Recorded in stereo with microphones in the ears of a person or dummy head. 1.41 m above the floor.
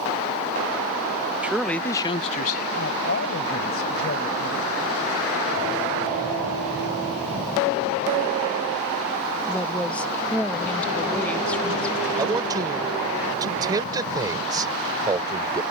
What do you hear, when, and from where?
1.4 s a man speaking: 5° right (ahead or behind); by 2.7 s 50° left (ahead or behind)
2.8 s a man speaking: 55° left (ahead or behind)
9.5 s a woman speaking: 5° left (ahead or behind)
12.2 s a man speaking: 20° right (ahead or behind)